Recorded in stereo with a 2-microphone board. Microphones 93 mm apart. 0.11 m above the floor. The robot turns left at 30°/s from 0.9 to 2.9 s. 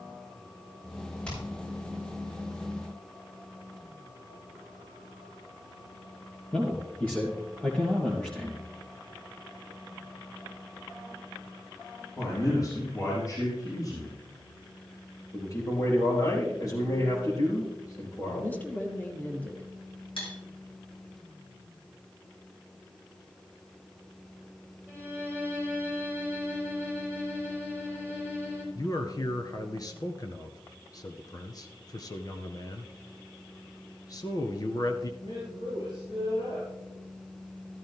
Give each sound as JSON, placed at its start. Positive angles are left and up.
{"t": 1.2, "sound": "hammering", "side_deg": 10, "distance_m": 6.0}
{"t": 6.5, "sound": "a man speaking", "side_deg": 15, "distance_m": 2.5}
{"t": 12.2, "sound": "a man speaking", "side_deg": 40, "distance_m": 5.5}
{"t": 15.3, "sound": "a man speaking", "side_deg": 45, "distance_m": 5.0}
{"t": 18.3, "sound": "a woman speaking", "side_deg": 20, "distance_m": 2.5}
{"t": 20.2, "sound": "cutlery clinking", "side_deg": 70, "distance_m": 3.0}
{"t": 24.9, "sound": "a violin", "side_deg": 15, "distance_m": 4.0}
{"t": 28.8, "sound": "a man speaking", "side_deg": 45, "distance_m": 1.4}
{"t": 35.2, "sound": "a woman speaking", "side_deg": 70, "distance_m": 5.5}